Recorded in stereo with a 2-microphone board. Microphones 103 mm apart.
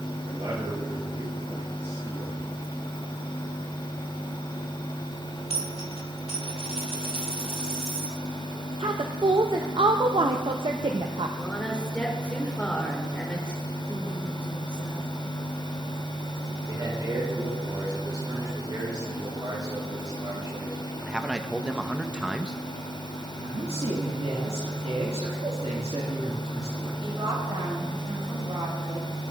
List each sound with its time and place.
0.3 s a man speaking: 60° right (ahead or behind), 5 m
5.5 s a dropped coin: 70° left (ahead or behind), 1.7 m
8.8 s a woman speaking: 55° right (ahead or behind), 0.6 m
11.4 s a woman speaking: 10° left (ahead or behind), 2.5 m
16.7 s a man speaking: 45° right (ahead or behind), 4 m
21.0 s a man speaking: 10° right (ahead or behind), 0.8 m
23.4 s a man speaking: 70° right (ahead or behind), 1.9 m
27.0 s a woman speaking: 60° right (ahead or behind), 5 m